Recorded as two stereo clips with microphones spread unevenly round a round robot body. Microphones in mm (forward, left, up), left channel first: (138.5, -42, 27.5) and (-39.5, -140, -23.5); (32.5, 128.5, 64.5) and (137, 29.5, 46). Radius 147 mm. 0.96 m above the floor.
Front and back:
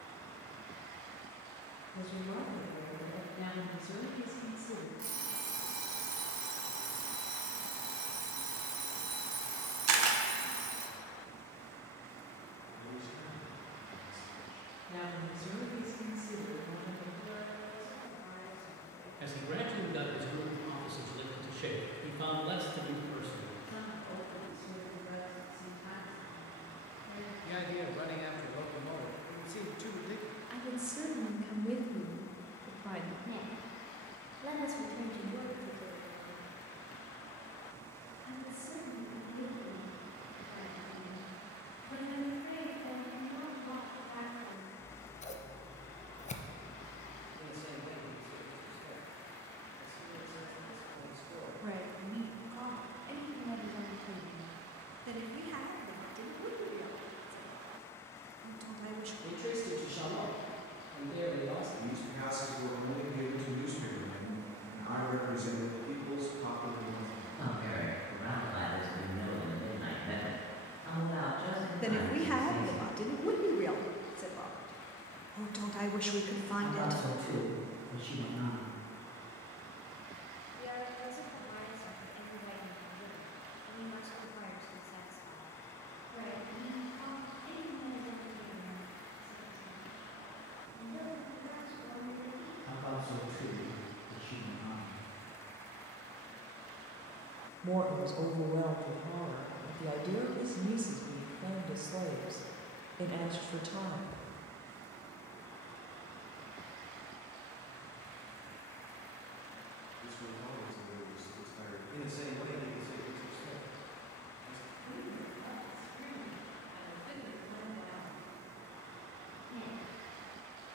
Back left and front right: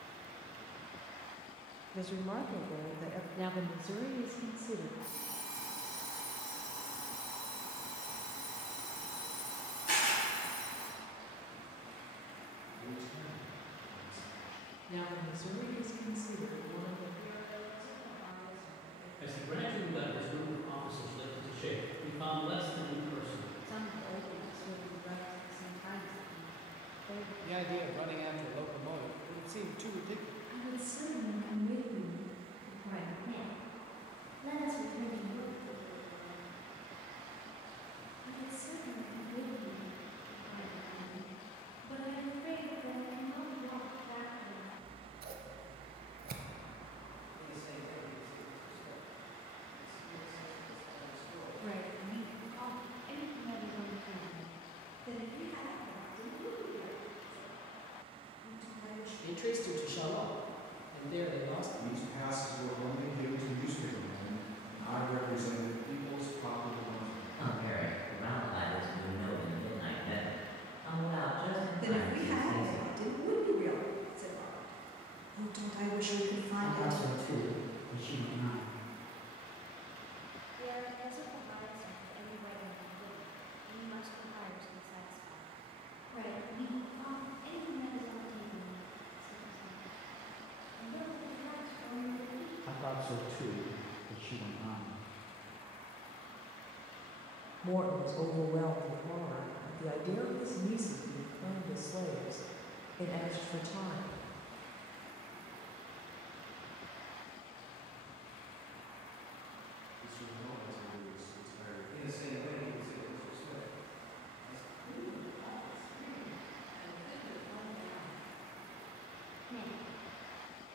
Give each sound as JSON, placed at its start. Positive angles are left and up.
{"t": 1.9, "sound": "a woman speaking", "azimuth_deg": 45, "distance_m": 0.6}
{"t": 3.4, "sound": "a woman speaking", "azimuth_deg": 35, "distance_m": 0.5}
{"t": 5.0, "sound": "an alarm clock", "azimuth_deg": -130, "distance_m": 0.9}
{"t": 9.9, "sound": "a camera shutter", "azimuth_deg": -165, "distance_m": 0.5}
{"t": 12.7, "sound": "a man speaking", "azimuth_deg": 60, "distance_m": 2.0}
{"t": 14.9, "sound": "a woman speaking", "azimuth_deg": 135, "distance_m": 1.1}
{"t": 17.2, "sound": "a woman speaking", "azimuth_deg": 135, "distance_m": 1.0}
{"t": 19.2, "sound": "a man speaking", "azimuth_deg": -130, "distance_m": 1.2}
{"t": 23.6, "sound": "a woman speaking", "azimuth_deg": 65, "distance_m": 0.8}
{"t": 27.4, "sound": "a man speaking", "azimuth_deg": -10, "distance_m": 0.8}
{"t": 30.5, "sound": "a woman speaking", "azimuth_deg": -70, "distance_m": 1.1}
{"t": 33.2, "sound": "a woman speaking", "azimuth_deg": -80, "distance_m": 1.4}
{"t": 38.2, "sound": "a woman speaking", "azimuth_deg": 95, "distance_m": 2.0}
{"t": 44.8, "sound": "scissors", "azimuth_deg": -30, "distance_m": 0.5}
{"t": 47.4, "sound": "a man speaking", "azimuth_deg": -95, "distance_m": 2.0}
{"t": 51.6, "sound": "a woman speaking", "azimuth_deg": -110, "distance_m": 0.7}
{"t": 55.1, "sound": "a woman speaking", "azimuth_deg": -145, "distance_m": 0.8}
{"t": 59.2, "sound": "a man speaking", "azimuth_deg": 135, "distance_m": 1.0}
{"t": 61.8, "sound": "a man speaking", "azimuth_deg": -175, "distance_m": 1.7}
{"t": 67.4, "sound": "a man speaking", "azimuth_deg": 125, "distance_m": 1.7}
{"t": 71.8, "sound": "a woman speaking", "azimuth_deg": -60, "distance_m": 1.0}
{"t": 76.6, "sound": "a man speaking", "azimuth_deg": 140, "distance_m": 1.8}
{"t": 80.6, "sound": "a woman speaking", "azimuth_deg": -35, "distance_m": 0.7}
{"t": 86.1, "sound": "a woman speaking", "azimuth_deg": 110, "distance_m": 1.7}
{"t": 92.7, "sound": "a man speaking", "azimuth_deg": 50, "distance_m": 0.9}
{"t": 97.6, "sound": "a woman speaking", "azimuth_deg": -150, "distance_m": 0.6}
{"t": 104.1, "sound": "a cupboard door", "azimuth_deg": -30, "distance_m": 0.8}
{"t": 110.0, "sound": "a man speaking", "azimuth_deg": -45, "distance_m": 2.0}
{"t": 111.9, "sound": "a man speaking", "azimuth_deg": -75, "distance_m": 1.9}
{"t": 114.7, "sound": "a woman speaking", "azimuth_deg": -155, "distance_m": 2.0}
{"t": 119.5, "sound": "a woman speaking", "azimuth_deg": 55, "distance_m": 1.4}